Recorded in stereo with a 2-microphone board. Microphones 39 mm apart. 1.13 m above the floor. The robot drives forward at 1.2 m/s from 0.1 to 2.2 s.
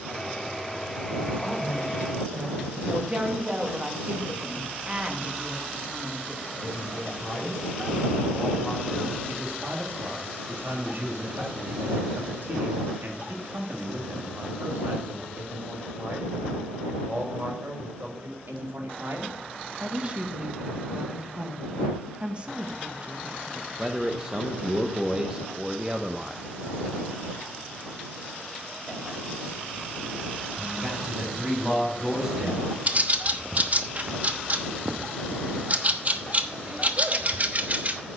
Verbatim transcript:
So tell me though, like typically, time is when she come in typically. Every day. Friday, all operators, it is five o'clock. The time is usually five fifty-five, five fifty-eight, and keep company with them until five thirty, eight forty-five. All worker will stop at eight forty-five. Are these usually people that are from from Salisbury, would you say? Whether it's some of your boys or the other lot. Got to the three log doorstep.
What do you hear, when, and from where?
1.4 s a woman speaking: 35° left (ahead or behind), 3.5 m; by 2.7 s 30° left (ahead or behind), 4.5 m
2.8 s a woman speaking: 30° right (ahead or behind), 1.9 m
6.6 s a man speaking: 10° right (ahead or behind), 5 m
9.3 s a man speaking: 60° right (ahead or behind), 2.5 m
15.4 s a man speaking: 65° right (ahead or behind), 6 m
18.5 s a man speaking: 65° right (ahead or behind), 2.5 m
19.8 s a woman speaking: 30° right (ahead or behind), 1.5 m
23.8 s a man speaking: 20° right (ahead or behind), 0.7 m
30.6 s a man speaking: 20° right (ahead or behind), 6 m
32.9 s a bird: 40° right (ahead or behind), 0.9 m